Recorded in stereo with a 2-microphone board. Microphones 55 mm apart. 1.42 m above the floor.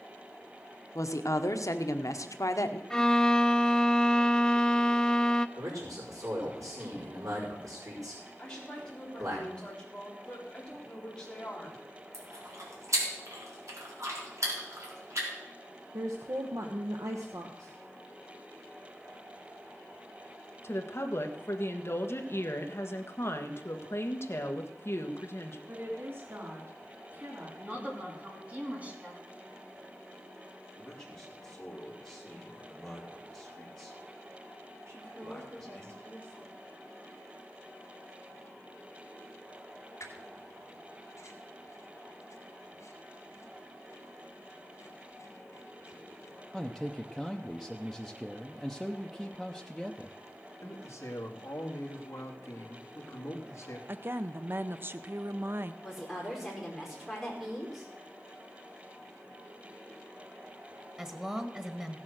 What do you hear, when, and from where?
0.9 s a woman speaking: 75° left (ahead or behind), 1.0 m
2.9 s a violin: 15° left (ahead or behind), 0.5 m
5.6 s a man speaking: 85° right, 4.5 m
8.4 s a woman speaking: 15° left (ahead or behind), 4 m
12.1 s chewing: 65° right (ahead or behind), 4 m
15.9 s a woman speaking: 75° right (ahead or behind), 1.1 m
20.6 s a woman speaking: 50° left (ahead or behind), 1.4 m
25.7 s a woman speaking: 45° right (ahead or behind), 3 m
27.6 s a woman speaking: 25° right (ahead or behind), 2.5 m
30.8 s a man speaking: 5° left (ahead or behind), 3.5 m
34.9 s a woman speaking: 60° right (ahead or behind), 4 m
40.0 s a squeak: 55° left (ahead or behind), 2.5 m
46.5 s a man speaking: centre (ahead or behind), 0.6 m
50.6 s a man speaking: 55° left (ahead or behind), 2 m
53.9 s a woman speaking: 40° right (ahead or behind), 0.6 m
55.8 s a woman speaking: 5° right (ahead or behind), 5 m
61.0 s a woman speaking: 15° right (ahead or behind), 1.3 m